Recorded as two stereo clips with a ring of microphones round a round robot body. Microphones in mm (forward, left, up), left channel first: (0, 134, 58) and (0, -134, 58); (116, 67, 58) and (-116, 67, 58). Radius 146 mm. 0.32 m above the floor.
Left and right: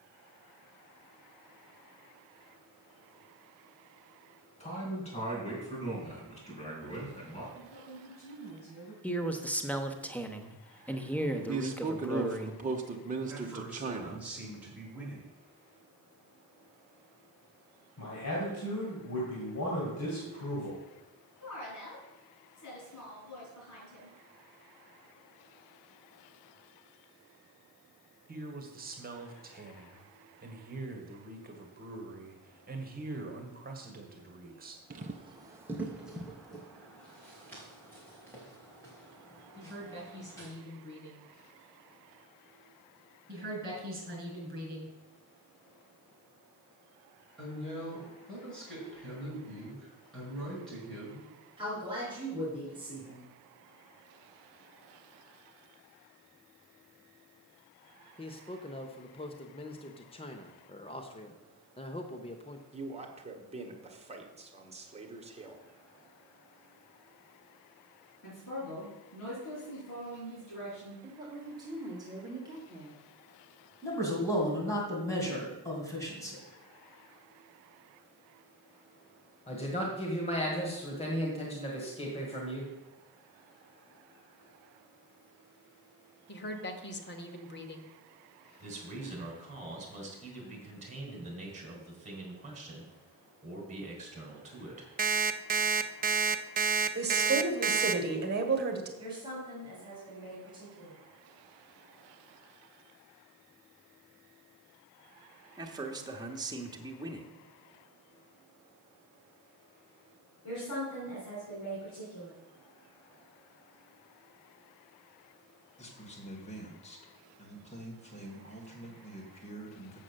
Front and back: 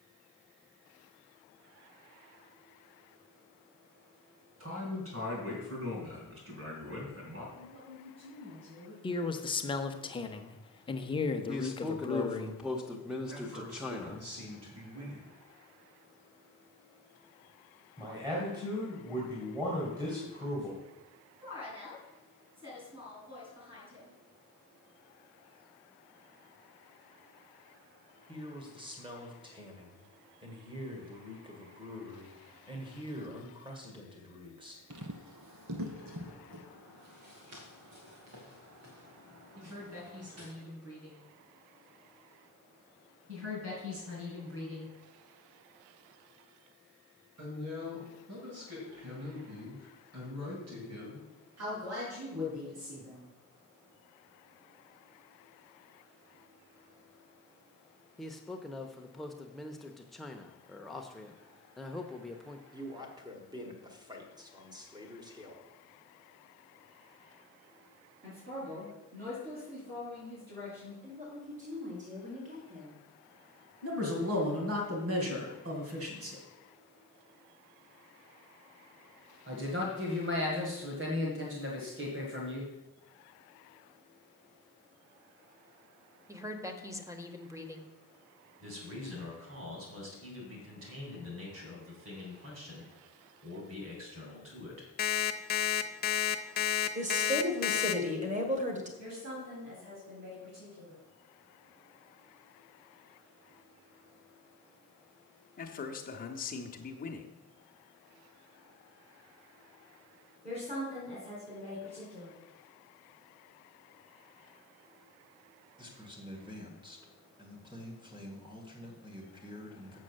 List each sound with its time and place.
4.6 s a man speaking: 155° left, 4 m
7.5 s a woman speaking: 150° left, 4 m
9.0 s a man speaking: 15° left, 0.9 m
11.5 s a man speaking: 95° right, 0.9 m
13.3 s a man speaking: 175° right, 4.5 m
18.0 s a man speaking: 110° left, 3.5 m
21.4 s a woman speaking: 115° left, 6 m
28.3 s a man speaking: 120° right, 1.8 m
34.9 s footsteps: 150° right, 0.6 m; by 40.5 s 170° left, 4.5 m
39.5 s a woman speaking: 170° left, 5 m
43.3 s a woman speaking: 145° right, 5 m
47.4 s a woman speaking: straight behind, 6 m
51.6 s a woman speaking: 165° right, 4 m
58.2 s a man speaking: 85° left, 0.8 m
62.7 s a man speaking: 125° right, 1.5 m
68.2 s a man speaking: 135° left, 5 m
71.0 s a woman speaking: 155° right, 1.7 m
73.8 s a man speaking: 170° left, 2.5 m
79.5 s a man speaking: 155° left, 1.7 m
86.3 s a woman speaking: 110° left, 1.3 m
88.6 s a man speaking: 155° right, 3 m
95.0 s an alarm clock: 40° right, 0.6 m
97.0 s a woman speaking: 130° right, 1.7 m
99.0 s a woman speaking: 165° right, 5 m
105.6 s a man speaking: 25° right, 1.0 m
110.5 s a woman speaking: 115° left, 3.5 m
115.8 s a man speaking: 130° left, 1.6 m